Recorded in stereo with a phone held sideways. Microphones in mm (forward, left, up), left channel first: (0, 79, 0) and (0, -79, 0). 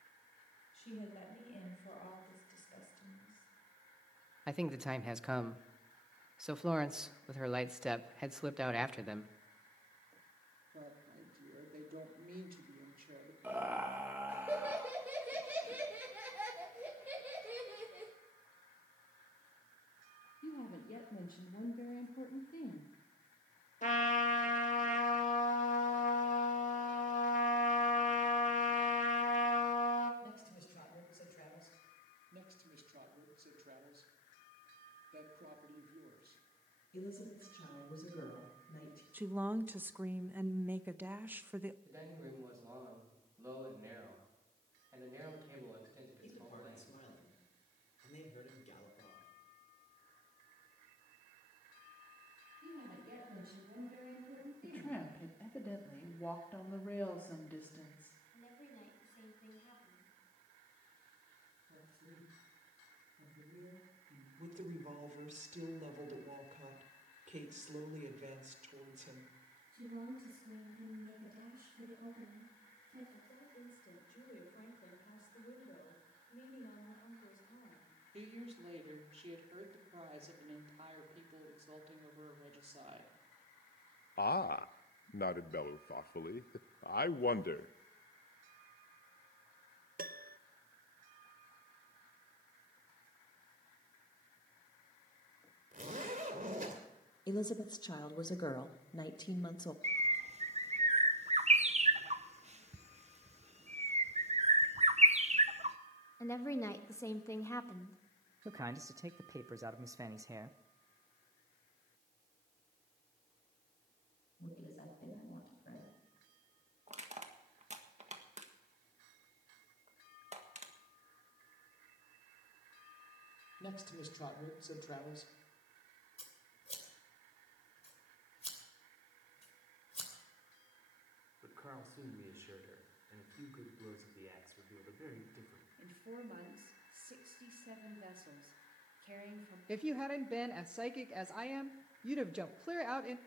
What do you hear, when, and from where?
0.7 s a woman speaking: 45° left (ahead or behind), 5.5 m; by 3.5 s 65° left (ahead or behind), 4 m
4.5 s a man speaking: 5° right (ahead or behind), 0.7 m
10.7 s a woman speaking: 65° right (ahead or behind), 2.5 m
13.4 s laughter: 10° right (ahead or behind), 1.5 m
20.4 s a woman speaking: 65° left (ahead or behind), 1.5 m
23.8 s a trumpet: 55° left (ahead or behind), 2 m
30.2 s a man speaking: 75° left (ahead or behind), 7 m
32.3 s a man speaking: 75° right (ahead or behind), 3 m
36.9 s a woman speaking: 75° left (ahead or behind), 6.5 m
39.1 s a woman speaking: 10° right (ahead or behind), 0.8 m
41.9 s a man speaking: 20° right (ahead or behind), 8 m
46.2 s a man speaking: 50° left (ahead or behind), 4 m
52.6 s a woman speaking: 85° right, 8 m
54.6 s a woman speaking: 10° left (ahead or behind), 1.7 m
58.3 s a woman speaking: 55° left (ahead or behind), 6.5 m
61.7 s a man speaking: 85° right, 8.5 m
64.4 s a woman speaking: 55° right (ahead or behind), 3 m
69.7 s a woman speaking: 70° right (ahead or behind), 10 m
73.1 s a woman speaking: 60° left (ahead or behind), 4.5 m
78.1 s a woman speaking: 40° right (ahead or behind), 3 m
84.2 s a man speaking: 85° left, 0.5 m
90.0 s a piano: 65° right (ahead or behind), 0.5 m
95.7 s a zipper: 60° right (ahead or behind), 2.5 m
97.3 s a woman speaking: 25° left (ahead or behind), 1.2 m
99.8 s a bird: 45° right (ahead or behind), 0.8 m
106.2 s a woman speaking: 20° left (ahead or behind), 1.3 m
108.5 s a man speaking: 20° right (ahead or behind), 0.6 m
114.4 s a woman speaking: 85° left, 7.5 m
116.9 s crushing: 45° right (ahead or behind), 1.6 m
123.6 s a man speaking: 30° left (ahead or behind), 2 m
126.2 s scissors: 45° left (ahead or behind), 3 m
131.4 s a man speaking: 15° right (ahead or behind), 3 m
135.8 s a woman speaking: 65° right (ahead or behind), 2 m
139.7 s a woman speaking: 5° right (ahead or behind), 0.7 m